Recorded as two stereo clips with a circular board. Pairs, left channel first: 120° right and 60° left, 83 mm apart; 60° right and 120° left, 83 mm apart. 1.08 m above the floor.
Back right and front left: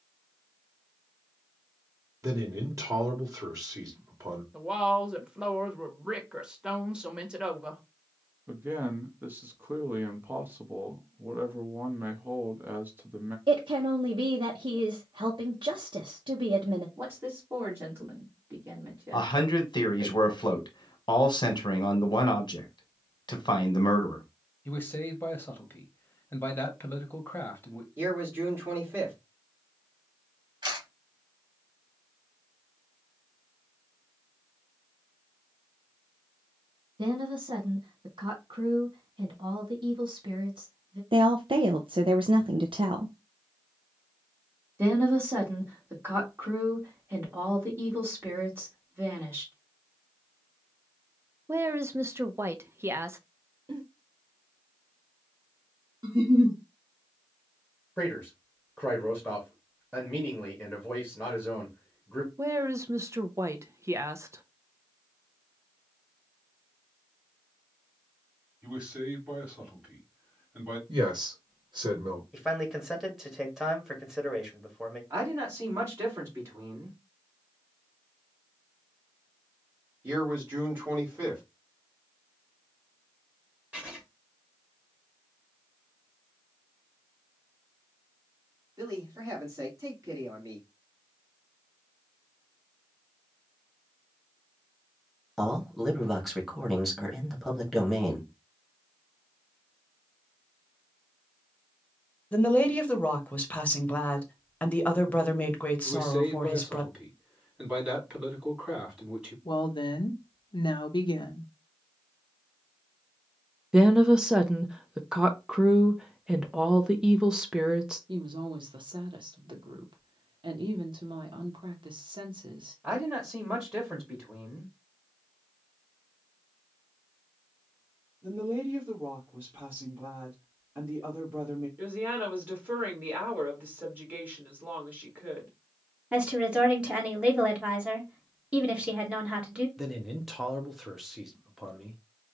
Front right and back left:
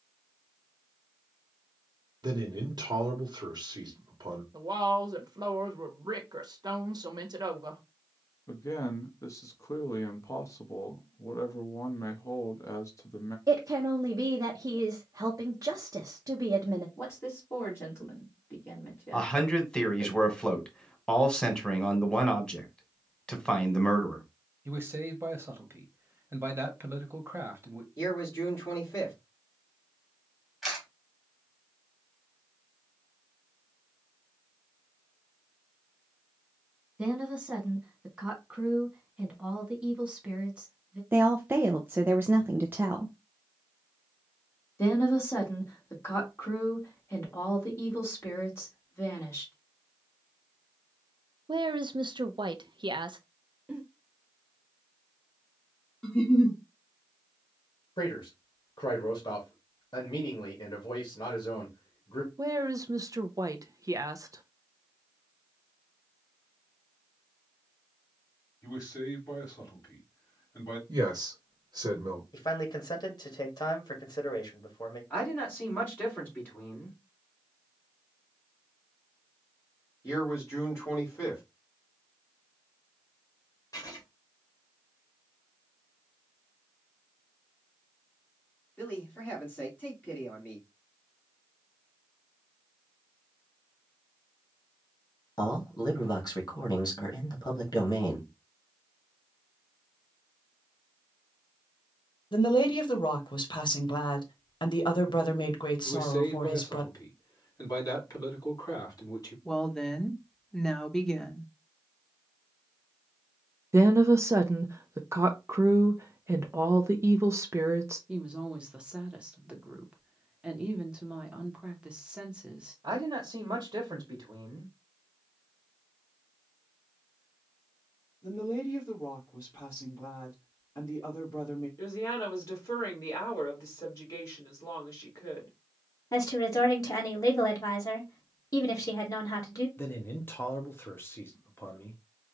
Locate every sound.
2.2 s a man speaking: 105° left, 1.3 m
4.5 s a woman speaking: 135° left, 1.1 m
8.5 s a man speaking: 10° right, 0.8 m
13.5 s a woman speaking: 75° left, 0.9 m
17.0 s a woman speaking: 5° right, 2.5 m
19.1 s a man speaking: 140° right, 1.3 m
24.6 s a man speaking: 175° left, 1.0 m
28.0 s a man speaking: 5° right, 2.5 m
30.6 s a camera shutter: 30° left, 2.0 m
37.0 s a woman speaking: 45° left, 1.7 m
41.1 s a woman speaking: 55° left, 0.5 m
44.8 s a woman speaking: 5° right, 2.5 m
51.5 s a woman speaking: 120° left, 0.6 m
53.7 s a giggle: 50° left, 1.4 m
56.0 s a giggle: 20° left, 1.6 m
58.0 s a man speaking: 25° right, 1.6 m
62.4 s a woman speaking: 100° left, 0.6 m
68.6 s a man speaking: 15° right, 3 m
70.9 s a man speaking: 85° left, 1.2 m
72.3 s a man speaking: 25° right, 1.6 m
75.1 s a man speaking: 5° left, 3 m
80.0 s a man speaking: 5° right, 2.5 m
83.7 s writing: 15° right, 2.5 m
88.8 s a man speaking: 5° left, 2.5 m
95.4 s a man speaking: 30° right, 1.7 m
102.3 s a woman speaking: 50° right, 1.1 m
105.8 s a man speaking: 15° right, 3 m
109.5 s a woman speaking: 145° right, 0.8 m
113.7 s a woman speaking: 135° left, 0.6 m
118.1 s a woman speaking: 45° left, 1.2 m
122.8 s a man speaking: 125° left, 1.3 m
128.2 s a woman speaking: 5° right, 2 m
131.8 s a woman speaking: 10° right, 2.5 m
136.1 s a woman speaking: 15° right, 1.4 m
139.8 s a man speaking: 25° right, 0.8 m